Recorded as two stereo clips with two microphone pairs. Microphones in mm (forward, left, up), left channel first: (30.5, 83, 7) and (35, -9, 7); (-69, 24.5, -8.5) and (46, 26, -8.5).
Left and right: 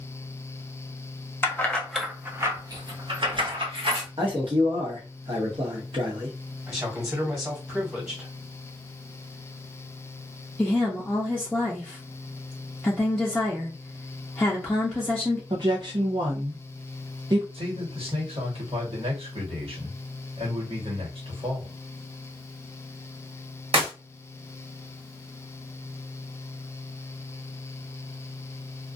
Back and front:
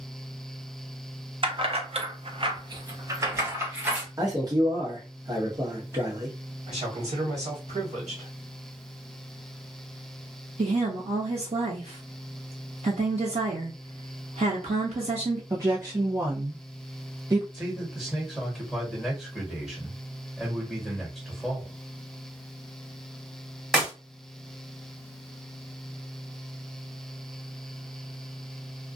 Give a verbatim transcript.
I think you are, I replied dryly. I shall consider myself privileged. To him, all his life, a thing desired, had upon possession... Objection one. It say that the snakes occupied the next gradation and would be the next to fall.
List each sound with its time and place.
1.4 s keys jangling: 35° left, 0.7 m; by 4.0 s 75° right, 1.3 m
4.2 s a man speaking: 55° right, 0.9 m
6.7 s a man speaking: 20° right, 1.4 m
10.6 s a woman speaking: 15° left, 0.7 m
15.5 s a woman speaking: 60° right, 0.5 m
17.5 s a man speaking: 90° right, 1.3 m
23.7 s a clap: 90° right, 1.5 m